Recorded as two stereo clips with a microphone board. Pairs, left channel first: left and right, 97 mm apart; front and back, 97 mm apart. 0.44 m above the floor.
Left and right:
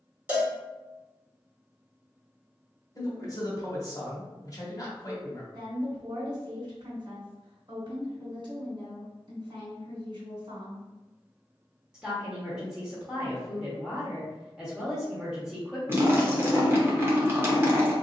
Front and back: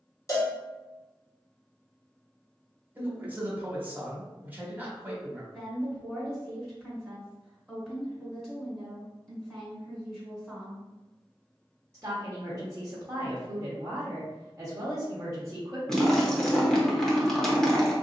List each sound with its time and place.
0.3 s a cowbell: 25° right, 1.3 m
3.0 s a man speaking: 115° left, 1.4 m
5.5 s a woman speaking: 90° right, 1.8 m
11.9 s a woman speaking: 165° right, 1.2 m
15.9 s a splash: 75° right, 0.9 m